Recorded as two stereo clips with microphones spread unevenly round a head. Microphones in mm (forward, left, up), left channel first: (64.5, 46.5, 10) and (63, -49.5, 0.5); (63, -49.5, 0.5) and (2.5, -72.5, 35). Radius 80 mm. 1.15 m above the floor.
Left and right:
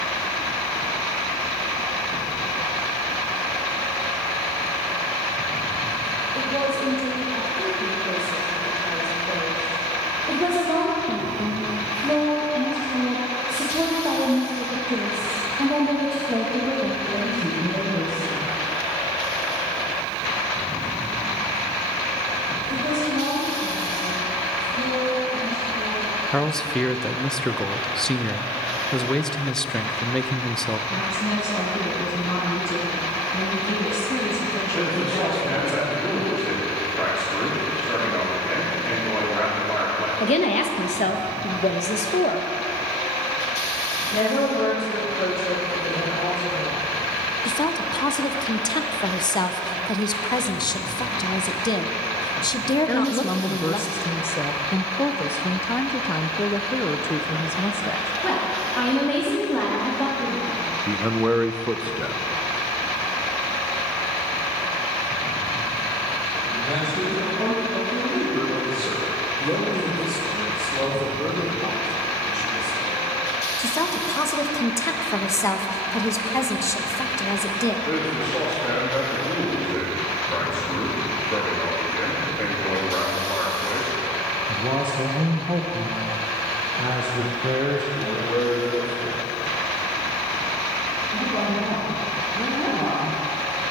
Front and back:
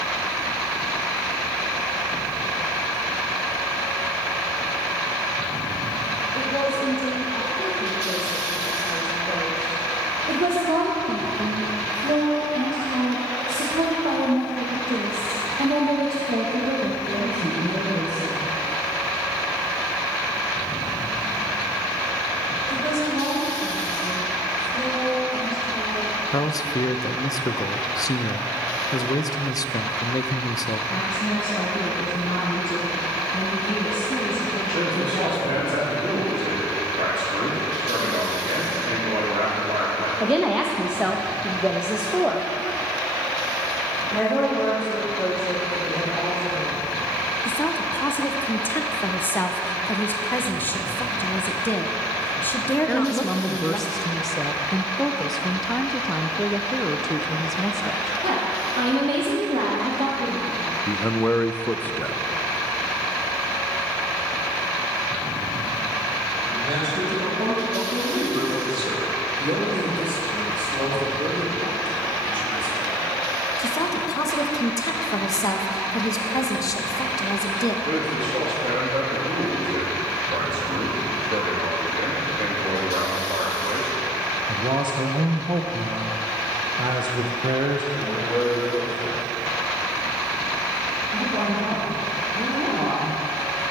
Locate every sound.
6.3 s a woman speaking: 25° right, 1.7 m
10.3 s a woman speaking: 155° right, 1.3 m
17.1 s a woman speaking: 140° right, 3.5 m
22.7 s a woman speaking: 120° right, 4.5 m
26.3 s a man speaking: 5° left, 0.5 m
30.9 s a woman speaking: 25° left, 4.5 m
34.7 s a man speaking: 175° left, 2.5 m
40.2 s a woman speaking: 115° left, 0.8 m
44.1 s a woman speaking: 105° left, 2.5 m
47.5 s a woman speaking: 50° left, 0.7 m
52.9 s a woman speaking: 35° left, 0.5 m
58.2 s a woman speaking: 170° left, 1.8 m
60.9 s a man speaking: 20° right, 0.5 m
66.5 s a man speaking: 160° right, 5 m
69.4 s a man speaking: straight behind, 3 m
73.6 s a woman speaking: 25° left, 1.2 m
77.8 s a man speaking: 170° left, 2 m
84.5 s a man speaking: 140° right, 0.7 m
87.9 s a man speaking: 80° left, 3 m
91.1 s a woman speaking: 175° left, 2.5 m